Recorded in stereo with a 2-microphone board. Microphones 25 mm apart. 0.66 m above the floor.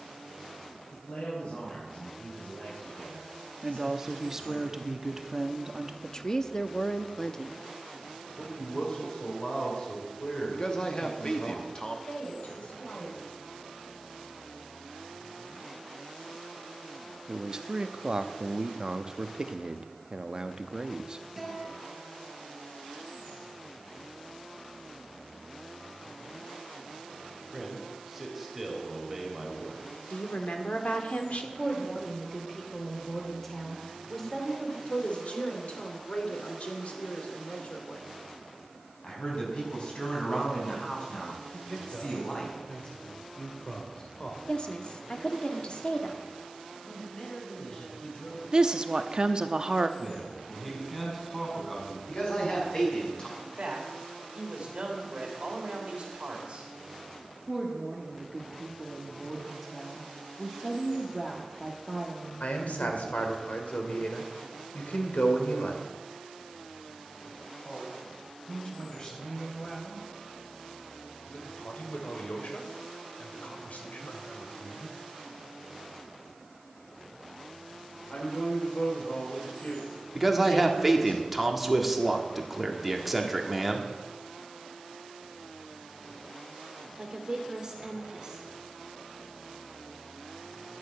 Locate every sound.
0.9 s a man speaking: 50° left (ahead or behind), 3.5 m; by 4.6 s 65° left (ahead or behind), 7 m
3.6 s a woman speaking: 20° right (ahead or behind), 0.9 m
6.0 s a woman speaking: 20° left (ahead or behind), 0.7 m
8.4 s a man speaking: 50° left (ahead or behind), 3 m
10.5 s a man speaking: 30° left (ahead or behind), 1.2 m
12.1 s a woman speaking: 65° left (ahead or behind), 3.5 m
17.3 s a man speaking: 30° right (ahead or behind), 0.7 m
21.4 s a guitar: centre (ahead or behind), 4 m
27.5 s a man speaking: 10° right (ahead or behind), 2.5 m
30.1 s a woman speaking: 60° left (ahead or behind), 1.6 m
31.6 s a woman speaking: 15° left (ahead or behind), 2.5 m
34.9 s a woman speaking: 50° left (ahead or behind), 2.5 m
39.0 s a man speaking: 45° left (ahead or behind), 4 m
41.5 s a man speaking: 25° left (ahead or behind), 1.7 m
44.5 s a woman speaking: 40° left (ahead or behind), 1.4 m
46.8 s a man speaking: 50° left (ahead or behind), 7 m
48.5 s a woman speaking: 35° right (ahead or behind), 0.8 m
50.0 s a man speaking: 10° left (ahead or behind), 6 m
52.1 s a man speaking: 40° left (ahead or behind), 5.5 m
53.4 s a man speaking: 50° right (ahead or behind), 3 m
57.5 s a woman speaking: centre (ahead or behind), 1.5 m
62.4 s a man speaking: 75° left (ahead or behind), 2.0 m
67.7 s a man speaking: 30° left (ahead or behind), 3.5 m
71.3 s a man speaking: 75° left (ahead or behind), 2.5 m
78.1 s a man speaking: 60° left (ahead or behind), 3 m
80.2 s a man speaking: 10° right (ahead or behind), 1.6 m
87.0 s a woman speaking: 30° right (ahead or behind), 1.7 m